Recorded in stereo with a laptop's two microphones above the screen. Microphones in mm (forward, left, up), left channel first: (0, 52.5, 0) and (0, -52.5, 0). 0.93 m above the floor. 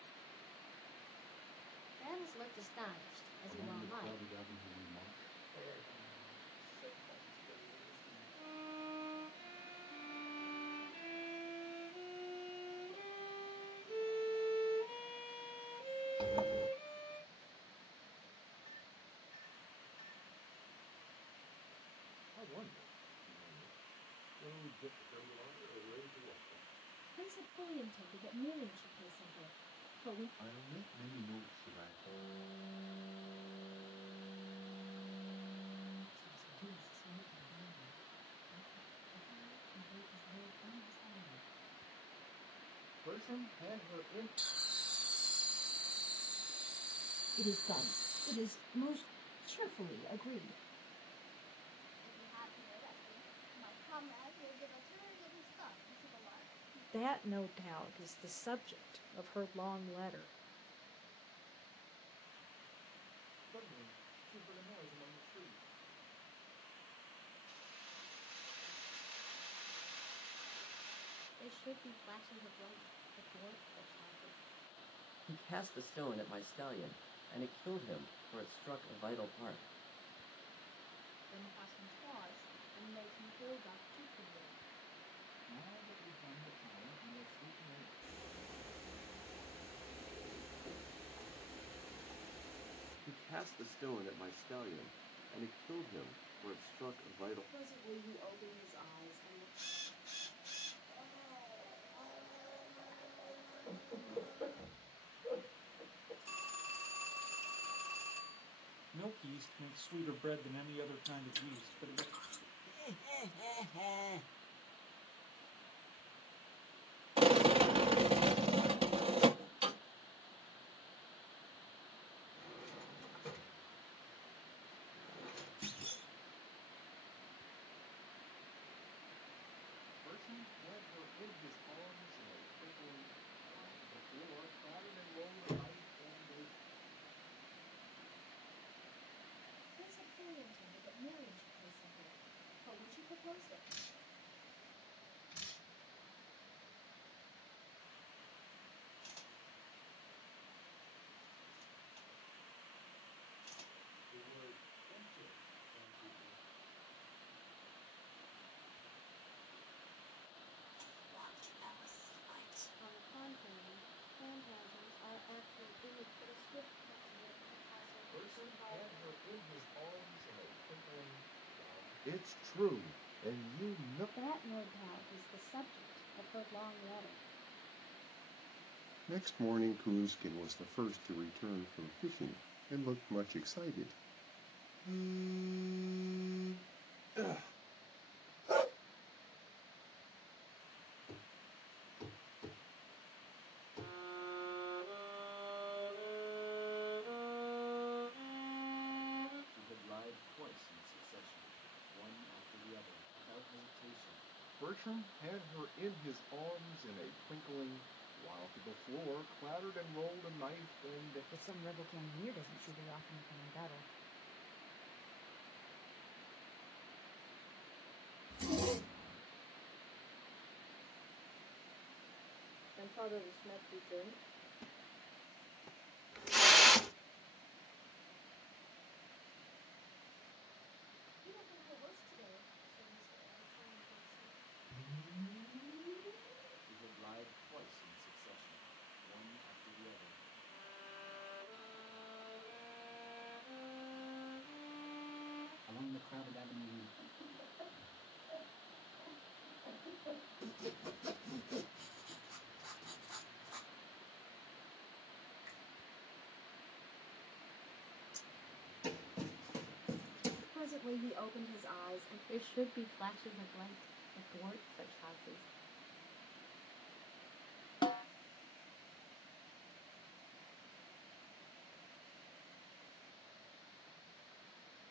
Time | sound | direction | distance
2.0 | a woman speaking | centre (ahead or behind) | 1.0 m
3.5 | a man speaking | 30° right (ahead or behind) | 1.9 m
5.5 | a man speaking | 30° right (ahead or behind) | 3.5 m
8.3 | a violin | 45° right (ahead or behind) | 1.1 m
9.9 | a violin | 55° right (ahead or behind) | 3.5 m
16.2 | a sliding door | 55° right (ahead or behind) | 0.9 m
18.6 | a microwave | 35° right (ahead or behind) | 2.5 m
22.4 | a man speaking | 40° right (ahead or behind) | 0.5 m
25.0 | a man speaking | 55° right (ahead or behind) | 3.5 m
27.2 | a woman speaking | 60° right (ahead or behind) | 1.9 m
30.4 | a man speaking | 35° right (ahead or behind) | 1.2 m
32.1 | a piano | 70° left (ahead or behind) | 0.7 m
36.2 | a woman speaking | centre (ahead or behind) | 3 m
43.0 | a man speaking | 40° right (ahead or behind) | 1.0 m
44.4 | laughter | 10° right (ahead or behind) | 0.8 m
47.4 | a woman speaking | 60° left (ahead or behind) | 0.8 m
52.0 | a woman speaking | 40° right (ahead or behind) | 1.8 m
56.9 | a woman speaking | centre (ahead or behind) | 0.6 m
63.5 | a man speaking | 20° right (ahead or behind) | 2.5 m
67.5 | keys jangling | 15° right (ahead or behind) | 2.5 m
71.4 | a woman speaking | centre (ahead or behind) | 0.8 m
75.3 | a man speaking | 15° left (ahead or behind) | 0.9 m
81.3 | a woman speaking | 10° left (ahead or behind) | 1.2 m
85.5 | a man speaking | 55° left (ahead or behind) | 1.6 m
88.0 | ticking | 20° right (ahead or behind) | 3.5 m
93.1 | a man speaking | 20° right (ahead or behind) | 0.7 m
97.5 | a woman speaking | 35° right (ahead or behind) | 2.5 m
99.6 | a drill | 30° right (ahead or behind) | 3 m
100.9 | a blender | 20° right (ahead or behind) | 3.5 m
103.7 | laughter | 20° right (ahead or behind) | 3.5 m
106.2 | a phone ringing | 25° right (ahead or behind) | 3 m
108.9 | a man speaking | 55° right (ahead or behind) | 1.0 m
111.0 | chewing | 25° right (ahead or behind) | 3 m
112.7 | laughter | 70° left (ahead or behind) | 0.6 m
117.2 | a rattle | 65° right (ahead or behind) | 0.5 m
122.4 | a drawer | 5° left (ahead or behind) | 1.8 m
125.6 | a clunk | 65° right (ahead or behind) | 1.0 m
130.0 | a man speaking | centre (ahead or behind) | 1.4 m
135.5 | a door slam | 60° left (ahead or behind) | 1.3 m
139.8 | a woman speaking | 40° right (ahead or behind) | 2.5 m
143.7 | dripping | 15° left (ahead or behind) | 2 m
149.0 | a camera shutter | 70° right (ahead or behind) | 1.9 m
154.1 | a man speaking | 30° right (ahead or behind) | 3.5 m
160.8 | whispering | 40° right (ahead or behind) | 2.5 m
162.8 | a woman speaking | 50° left (ahead or behind) | 0.6 m
166.2 | a woman speaking | 55° left (ahead or behind) | 1.9 m
168.1 | a man speaking | 50° right (ahead or behind) | 3.5 m
172.1 | a man speaking | 30° right (ahead or behind) | 0.7 m
174.2 | a woman speaking | 45° left (ahead or behind) | 0.5 m
179.1 | a man speaking | 35° right (ahead or behind) | 0.5 m
184.8 | a phone buzzing | 35° right (ahead or behind) | 3 m
187.2 | a gasp | 25° right (ahead or behind) | 0.6 m
188.5 | a dog barking | 35° right (ahead or behind) | 2.5 m
191.1 | a thud | 35° right (ahead or behind) | 3 m
193.8 | a violin | 50° right (ahead or behind) | 1.1 m
199.5 | a man speaking | 50° right (ahead or behind) | 1.3 m
204.6 | a man speaking | 20° right (ahead or behind) | 0.7 m
211.3 | a woman speaking | 20° left (ahead or behind) | 0.6 m
218.3 | a zipper | 50° right (ahead or behind) | 1.4 m
222.8 | a woman speaking | 20° right (ahead or behind) | 3 m
224.6 | a splash | centre (ahead or behind) | 0.7 m
231.2 | a woman speaking | 30° right (ahead or behind) | 3 m
234.7 | a whoosh | 5° left (ahead or behind) | 1.0 m
236.7 | a man speaking | 40° right (ahead or behind) | 1.8 m
240.5 | a violin | 10° left (ahead or behind) | 1.4 m
245.7 | a man speaking | 5° right (ahead or behind) | 1.6 m
247.0 | laughter | 10° right (ahead or behind) | 2.5 m
250.4 | sawing | 25° right (ahead or behind) | 3 m
251.8 | writing | 5° right (ahead or behind) | 3 m
255.5 | a finger snap | 30° right (ahead or behind) | 1.9 m
258.1 | footsteps | 40° right (ahead or behind) | 2.5 m
260.6 | a woman speaking | 20° right (ahead or behind) | 0.8 m
262.3 | a woman speaking | 10° left (ahead or behind) | 0.8 m
267.8 | a snare drum | 50° left (ahead or behind) | 0.6 m